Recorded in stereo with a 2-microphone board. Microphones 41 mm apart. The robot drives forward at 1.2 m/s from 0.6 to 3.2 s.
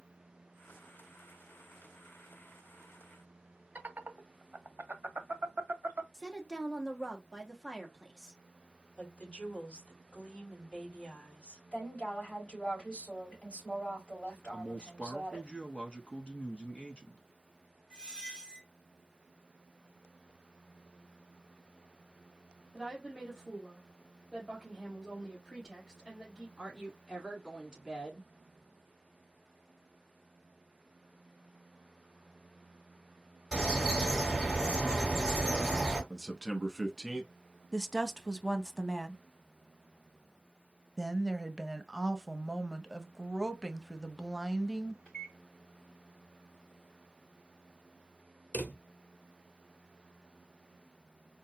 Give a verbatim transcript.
Set it down on the rug by the fireplace. Like the jewels that gleam in baby eyes. Then Galahad drew out his sword and smote off the left arm of him. The most powerful geological denuding agent. That I have been made a fool of. That Buckingham was only a pretext, and that he... Aren't you ever going to bed? On September fifteenth... This dust was once the man. Then there had been an awful moment of groping through the blinding...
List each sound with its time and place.
3.8 s laughter: 45° right (ahead or behind), 0.6 m
6.1 s a woman speaking: 10° left (ahead or behind), 1.1 m
9.0 s a woman speaking: 30° left (ahead or behind), 3 m
11.7 s a woman speaking: 20° left (ahead or behind), 4 m
14.5 s a man speaking: 30° left (ahead or behind), 1.0 m
17.9 s a squeak: 25° left (ahead or behind), 0.9 m
22.7 s a woman speaking: centre (ahead or behind), 3 m
26.6 s a woman speaking: 15° right (ahead or behind), 2.0 m
33.5 s a bird: 10° left (ahead or behind), 3.5 m
36.1 s a man speaking: centre (ahead or behind), 0.7 m
37.7 s a woman speaking: 10° left (ahead or behind), 0.5 m
41.0 s a woman speaking: 5° right (ahead or behind), 0.5 m
45.0 s a microwave: 20° left (ahead or behind), 3.5 m
48.5 s a drawer: 50° left (ahead or behind), 0.6 m